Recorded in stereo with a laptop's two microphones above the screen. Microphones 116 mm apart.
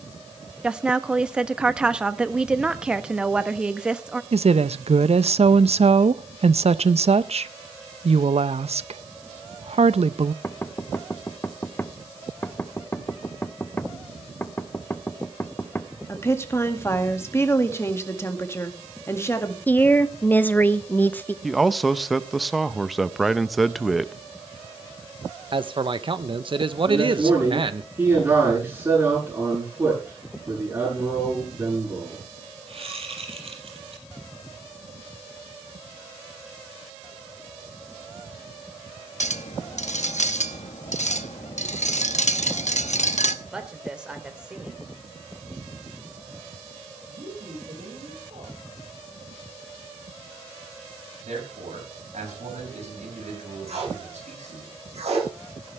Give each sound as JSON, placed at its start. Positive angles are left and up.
{"t": 0.6, "sound": "a woman speaking", "side_deg": -10, "distance_m": 1.1}
{"t": 4.3, "sound": "a woman speaking", "side_deg": -65, "distance_m": 0.6}
{"t": 10.4, "sound": "knocking", "side_deg": 20, "distance_m": 0.6}
{"t": 16.1, "sound": "a woman speaking", "side_deg": 20, "distance_m": 2.0}
{"t": 19.7, "sound": "a woman speaking", "side_deg": 15, "distance_m": 0.5}
{"t": 21.4, "sound": "a man speaking", "side_deg": 0, "distance_m": 0.7}
{"t": 25.5, "sound": "a man speaking", "side_deg": -45, "distance_m": 0.7}
{"t": 26.8, "sound": "a man speaking", "side_deg": -25, "distance_m": 9.0}
{"t": 32.7, "sound": "a whoosh", "side_deg": -55, "distance_m": 6.0}
{"t": 39.2, "sound": "a clink", "side_deg": 85, "distance_m": 0.8}
{"t": 43.5, "sound": "a woman speaking", "side_deg": -10, "distance_m": 3.0}
{"t": 47.1, "sound": "a woman speaking", "side_deg": -70, "distance_m": 5.5}
{"t": 51.2, "sound": "a man speaking", "side_deg": -85, "distance_m": 7.0}
{"t": 53.7, "sound": "tape being pulled", "side_deg": -65, "distance_m": 8.5}